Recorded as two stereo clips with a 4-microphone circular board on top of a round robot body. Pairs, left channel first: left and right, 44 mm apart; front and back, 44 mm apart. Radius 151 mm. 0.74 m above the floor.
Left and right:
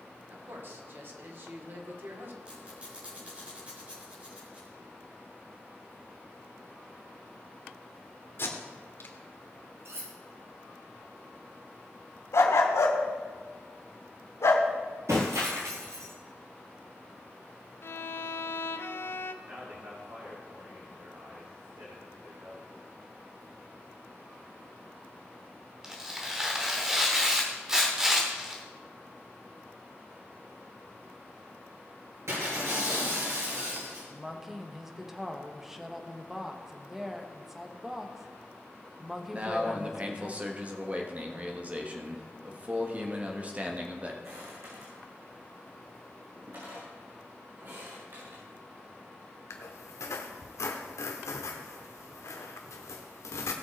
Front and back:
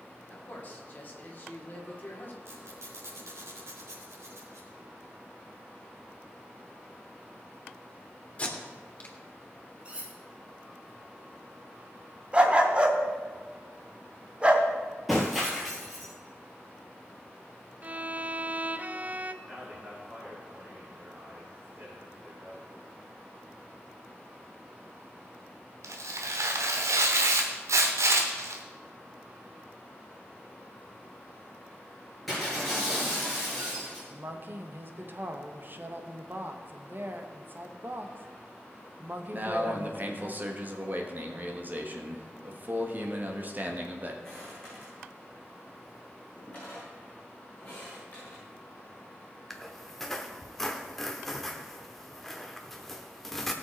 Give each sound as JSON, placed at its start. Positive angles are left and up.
{"t": 0.3, "sound": "a man speaking", "azimuth_deg": -55, "distance_m": 2.0}
{"t": 2.5, "sound": "a squeak", "azimuth_deg": -155, "distance_m": 4.0}
{"t": 8.4, "sound": "tape being pulled", "azimuth_deg": 60, "distance_m": 2.5}
{"t": 9.8, "sound": "cutlery clinking", "azimuth_deg": -115, "distance_m": 2.0}
{"t": 12.3, "sound": "a dog barking", "azimuth_deg": 110, "distance_m": 0.9}
{"t": 15.1, "sound": "breaking glass", "azimuth_deg": -90, "distance_m": 0.8}
{"t": 17.8, "sound": "a violin", "azimuth_deg": 120, "distance_m": 0.5}
{"t": 19.4, "sound": "a man speaking", "azimuth_deg": -115, "distance_m": 2.5}
{"t": 25.8, "sound": "tearing paper", "azimuth_deg": -170, "distance_m": 0.8}
{"t": 32.3, "sound": "breaking glass", "azimuth_deg": -90, "distance_m": 6.0}
{"t": 34.1, "sound": "a woman speaking", "azimuth_deg": -170, "distance_m": 1.4}
{"t": 39.3, "sound": "a man speaking", "azimuth_deg": -140, "distance_m": 1.8}
{"t": 44.2, "sound": "footsteps", "azimuth_deg": -80, "distance_m": 4.5}
{"t": 49.5, "sound": "a squeak", "azimuth_deg": 85, "distance_m": 0.7}